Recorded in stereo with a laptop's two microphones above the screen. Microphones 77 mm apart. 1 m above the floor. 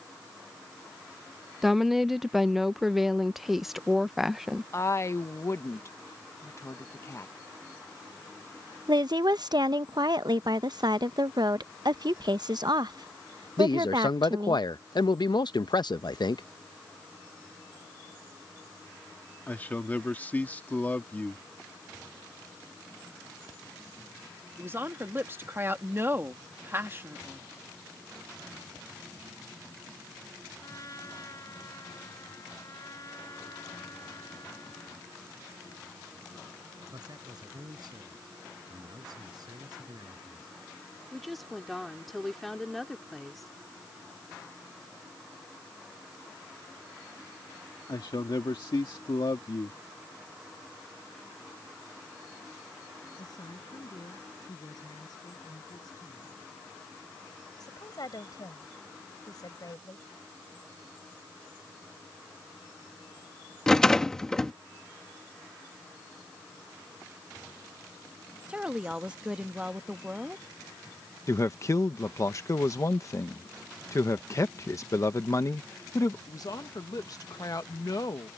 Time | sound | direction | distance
1.6 | a woman speaking | 5° right (ahead or behind) | ?
4.7 | a woman speaking | 40° left (ahead or behind) | ?
8.9 | a woman speaking | 65° right (ahead or behind) | ?
13.6 | a man speaking | 70° left (ahead or behind) | ?
19.5 | a man speaking | 20° left (ahead or behind) | ?
24.6 | a woman speaking | 30° right (ahead or behind) | ?
30.6 | a trumpet | 45° left (ahead or behind) | ?
36.9 | a man speaking | 60° right (ahead or behind) | ?
41.1 | a woman speaking | centre (ahead or behind) | ?
47.9 | a man speaking | 75° left (ahead or behind) | ?
53.2 | a woman speaking | 60° left (ahead or behind) | ?
57.6 | a woman speaking | 60° left (ahead or behind) | ?
63.7 | a rattle | 10° left (ahead or behind) | ?
68.5 | a woman speaking | 15° right (ahead or behind) | ?
71.3 | a man speaking | 45° left (ahead or behind) | ?
76.3 | a woman speaking | 55° left (ahead or behind) | ?